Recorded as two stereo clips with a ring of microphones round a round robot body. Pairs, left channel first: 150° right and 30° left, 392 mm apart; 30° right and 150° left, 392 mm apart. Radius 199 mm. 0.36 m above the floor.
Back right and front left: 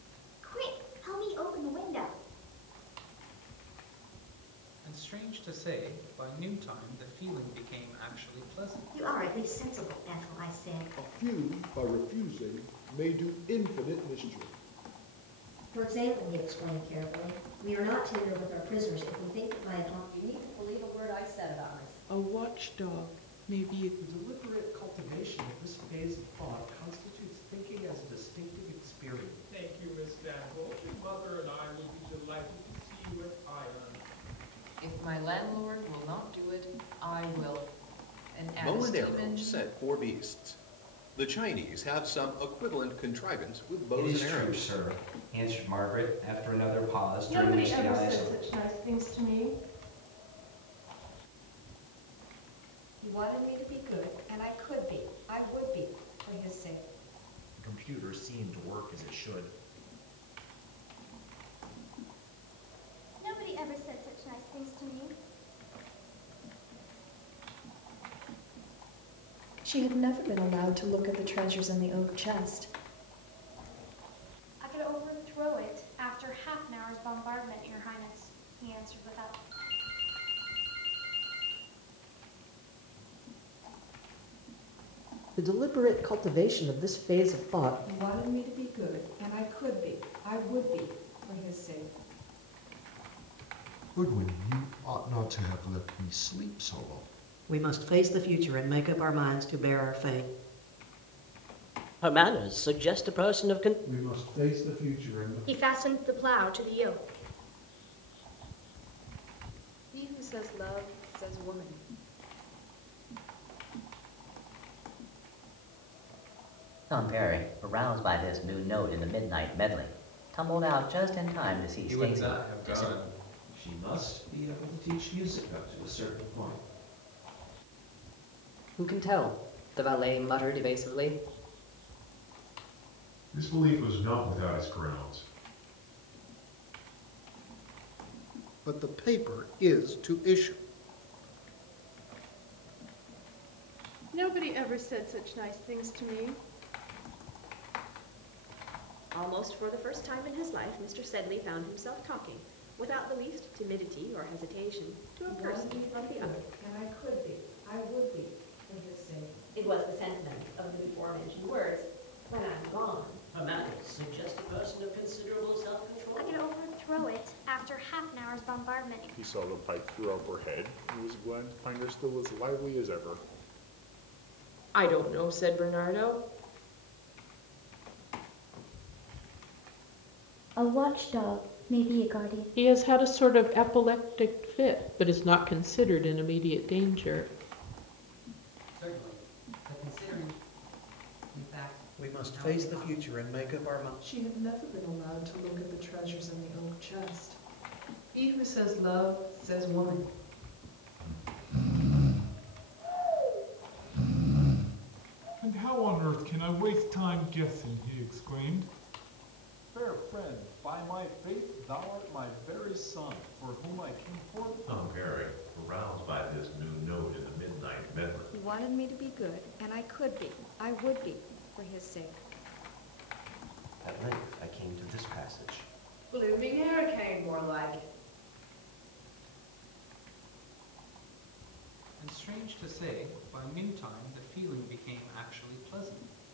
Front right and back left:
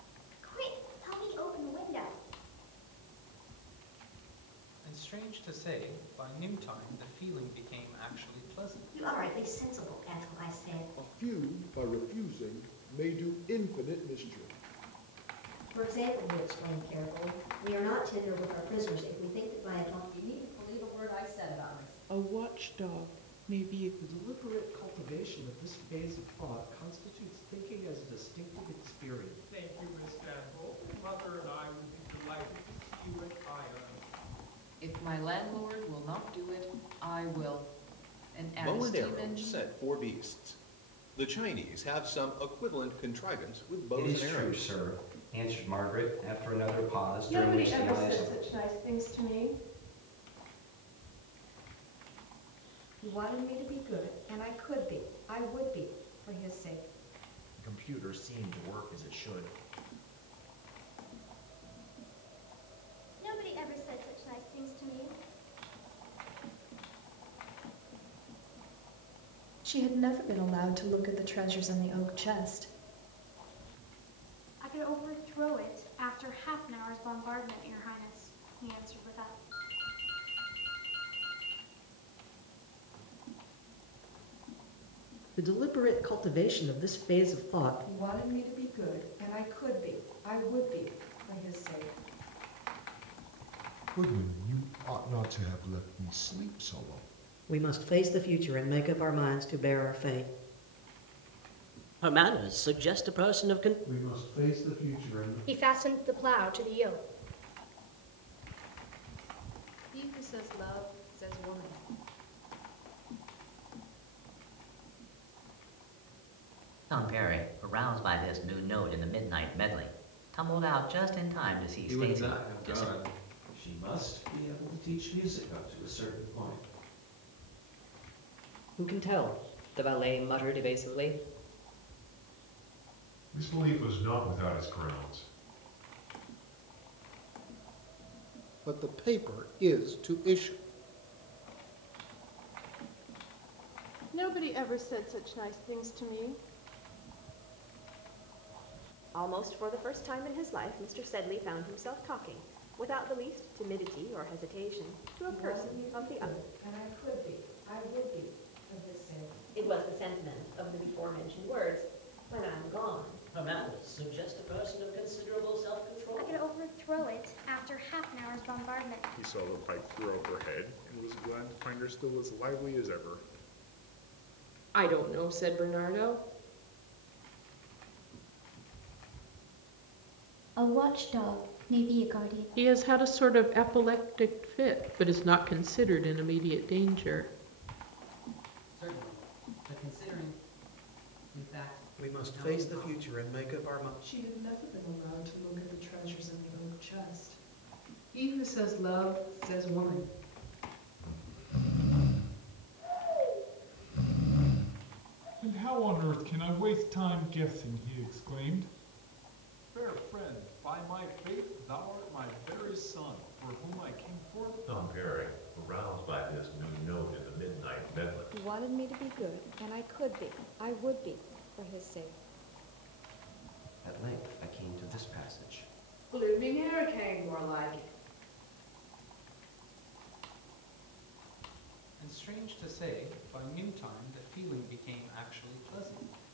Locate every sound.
0.4 s a woman speaking: 60° right, 4.5 m
4.8 s a man speaking: 25° right, 2 m
8.9 s a woman speaking: 65° right, 5 m
11.0 s a man speaking: 90° right, 1.1 m
15.7 s a woman speaking: 40° right, 7.5 m
20.1 s a woman speaking: 15° left, 2.5 m
22.1 s a woman speaking: 160° right, 1.1 m
24.0 s a man speaking: 15° left, 4 m
29.5 s a woman speaking: 40° right, 5 m
34.8 s a woman speaking: 60° left, 3 m
38.6 s a man speaking: 90° right, 1.3 m
44.0 s a man speaking: 55° left, 3.5 m
47.3 s a woman speaking: 5° right, 3.5 m
53.0 s a woman speaking: 55° left, 3.5 m
57.6 s a man speaking: 45° left, 2.5 m
63.2 s a woman speaking: 55° right, 3 m
69.7 s a woman speaking: 95° left, 2 m
74.6 s a woman speaking: 20° left, 3.5 m
79.5 s a ringtone: 50° right, 5 m
85.4 s a man speaking: 45° right, 1.0 m
87.9 s a woman speaking: 45° right, 4.5 m
94.0 s a man speaking: 130° right, 1.5 m
97.5 s a man speaking: 25° left, 1.2 m
102.0 s a man speaking: 125° left, 0.9 m
103.8 s a man speaking: 40° right, 5.5 m
105.5 s a woman speaking: 85° left, 1.3 m
109.9 s a woman speaking: 70° right, 1.7 m
116.9 s a man speaking: 110° left, 2 m
121.9 s a man speaking: 30° left, 4.5 m
123.5 s a man speaking: 35° right, 6.5 m
128.8 s a man speaking: 80° right, 1.4 m
133.3 s a man speaking: 70° right, 5 m
138.7 s a man speaking: 145° right, 0.9 m
144.1 s a woman speaking: 35° left, 0.9 m
149.1 s a woman speaking: 70° left, 1.2 m
155.3 s a woman speaking: 60° right, 6 m
159.6 s a woman speaking: 5° right, 7.5 m
163.3 s a man speaking: straight ahead, 6 m
166.2 s a woman speaking: 95° right, 1.4 m
169.2 s a man speaking: 30° right, 0.9 m
174.7 s a woman speaking: 170° right, 1.3 m
180.6 s a woman speaking: 115° left, 2.0 m
182.6 s a woman speaking: 155° left, 0.9 m
188.8 s a man speaking: 5° left, 6 m
192.0 s a man speaking: 90° right, 1.9 m
194.0 s a woman speaking: 60° right, 4 m
198.1 s a woman speaking: 20° left, 5 m
201.0 s snoring: 25° right, 1.8 m
205.4 s a man speaking: 75° left, 3 m
209.8 s a man speaking: 110° left, 2.5 m
214.7 s a man speaking: 5° right, 5.5 m
218.3 s a woman speaking: 145° right, 0.9 m
223.8 s a man speaking: 15° left, 3 m
226.1 s a woman speaking: 10° left, 6.5 m
232.0 s a man speaking: 15° right, 3 m